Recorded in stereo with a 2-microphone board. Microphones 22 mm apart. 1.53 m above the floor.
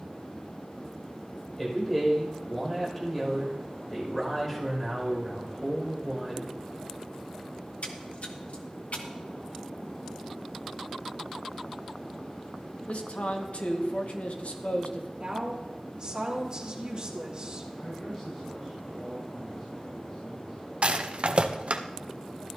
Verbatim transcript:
Every day, one after the other, they ride for an hour around the whole wide world. This time, too, fortune is disposed of. Now, silence is useless.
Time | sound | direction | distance
1.6 | a man speaking | 10° left (ahead or behind) | 5.5 m
7.8 | a splash | 80° left | 1.3 m
12.9 | a man speaking | 85° left | 1.6 m
15.2 | a woman speaking | 35° right (ahead or behind) | 3 m
17.8 | a man speaking | 35° left (ahead or behind) | 5.5 m
20.8 | a rattle | 60° right (ahead or behind) | 0.6 m